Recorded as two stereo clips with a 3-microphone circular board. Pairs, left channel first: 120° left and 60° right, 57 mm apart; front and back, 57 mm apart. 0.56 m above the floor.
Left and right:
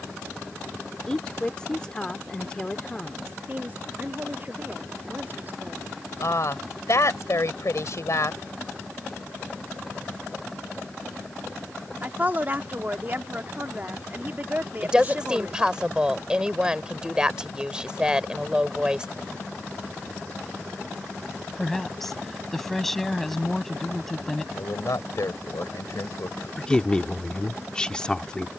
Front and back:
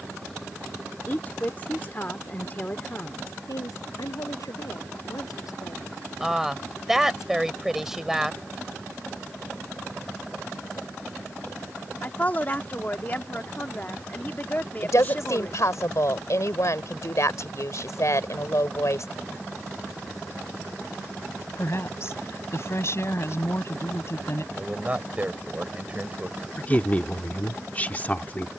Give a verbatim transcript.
Each whips his top until it hums. Seems unholy travail. Ah, that's very pretty, she laughed. I followed afterward the Emperor Conrad, and he begirt me. It doesn't seem possible anyone can do that to you, she said in a low voice. Perhaps the fresh air has more to do with it than it... I will not, therefore, enter into a... Forgive me, William, she softly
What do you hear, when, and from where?
1.1 s a woman speaking: 50° left
3.5 s a woman speaking: straight ahead
6.2 s a woman speaking: 95° left
12.0 s a woman speaking: 30° right
14.8 s a woman speaking: 15° left
21.6 s a woman speaking: 35° left
24.5 s a man speaking: 115° left
26.6 s a woman speaking: 50° left